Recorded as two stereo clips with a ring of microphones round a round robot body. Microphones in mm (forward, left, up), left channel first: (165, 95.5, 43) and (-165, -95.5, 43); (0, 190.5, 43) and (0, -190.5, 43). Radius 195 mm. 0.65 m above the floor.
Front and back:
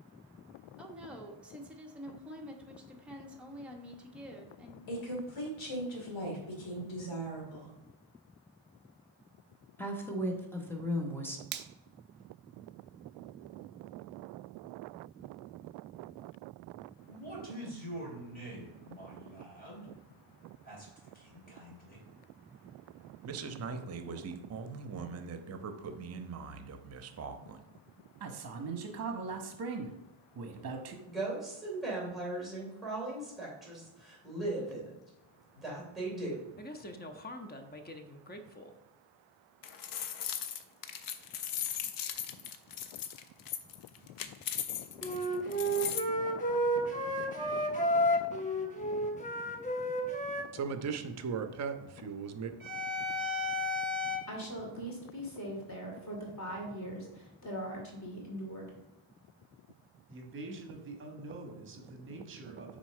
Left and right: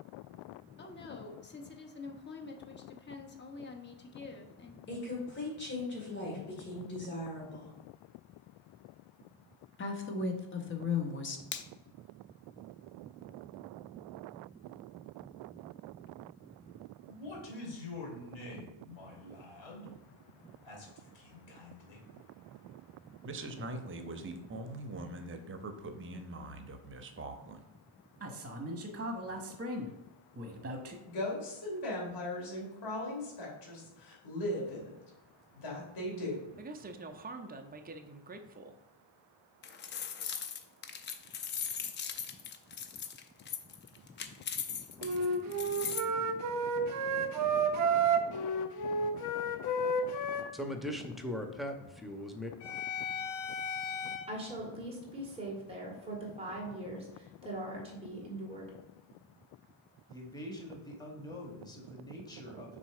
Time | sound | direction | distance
0.8 | a woman speaking | 125° left | 1.0 m
4.9 | a woman speaking | 25° left | 1.9 m
9.8 | a woman speaking | 110° left | 1.0 m
11.5 | a finger snap | 150° left | 0.5 m
17.1 | a man speaking | 100° left | 3 m
23.2 | a man speaking | 130° right | 0.8 m
28.2 | a man speaking | 140° right | 1.0 m
31.1 | a woman speaking | 120° left | 3 m
36.6 | a woman speaking | 30° right | 0.7 m
39.6 | keys jangling | 35° left | 0.6 m
45.0 | a flute | 40° right | 0.7 m
48.3 | a flute | 100° left | 0.8 m
50.5 | a man speaking | straight behind | 0.7 m
52.6 | a violin | 145° left | 2.5 m
54.3 | a woman speaking | 15° right | 2.5 m
60.1 | a man speaking | 165° left | 1.4 m